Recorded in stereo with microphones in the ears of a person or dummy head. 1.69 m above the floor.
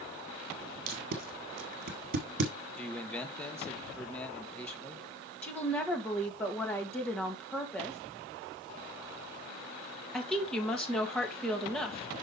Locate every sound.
0.9 s tape being pulled: 45° right (ahead or behind), 1.7 m
2.8 s a man speaking: 10° left (ahead or behind), 1.5 m
5.4 s a woman speaking: 10° left (ahead or behind), 1.8 m
10.1 s a woman speaking: 10° left (ahead or behind), 2.0 m